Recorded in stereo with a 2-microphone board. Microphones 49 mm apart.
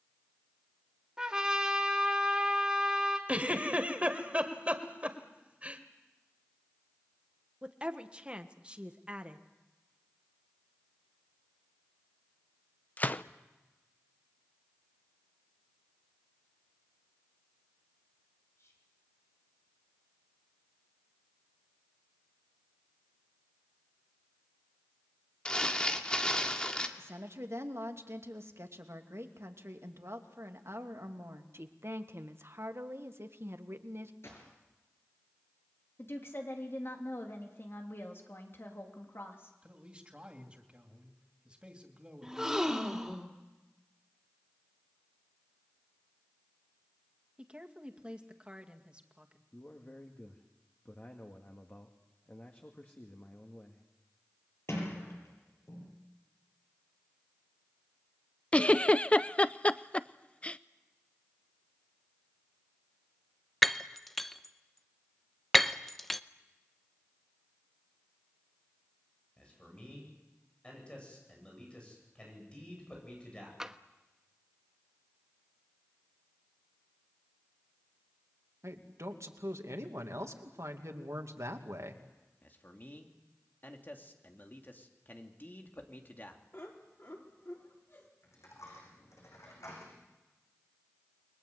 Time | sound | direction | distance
1.2 | a trumpet | 15° right (ahead or behind) | 2 m
3.3 | a giggle | 25° right (ahead or behind) | 1.9 m
7.6 | a woman speaking | 20° right (ahead or behind) | 1.6 m
13.0 | a gunshot | 35° left (ahead or behind) | 0.7 m
18.6 | whispering | 70° left (ahead or behind) | 6.5 m
25.4 | crumpling | 20° left (ahead or behind) | 1.8 m
27.0 | a woman speaking | 65° right (ahead or behind) | 2.5 m
31.5 | a woman speaking | 55° right (ahead or behind) | 1.6 m
34.2 | a gunshot | 60° left (ahead or behind) | 6.5 m
36.0 | a woman speaking | 55° left (ahead or behind) | 3 m
39.6 | a man speaking | 25° right (ahead or behind) | 2.5 m
42.2 | a gasp | 10° right (ahead or behind) | 2.5 m
47.4 | a woman speaking | 20° right (ahead or behind) | 2.0 m
49.5 | a man speaking | 40° left (ahead or behind) | 1.9 m
54.7 | a sliding door | 65° left (ahead or behind) | 7 m
58.5 | a giggle | 25° left (ahead or behind) | 0.5 m
63.6 | breaking glass | 5° left (ahead or behind) | 0.7 m
69.4 | a man speaking | 25° left (ahead or behind) | 9 m
73.6 | tapping | 10° right (ahead or behind) | 1.0 m
78.6 | a man speaking | 85° right | 2.5 m
82.4 | a man speaking | 40° left (ahead or behind) | 3 m
86.5 | laughter | 60° left (ahead or behind) | 4.5 m
88.2 | a dropped coin | 80° left | 8.5 m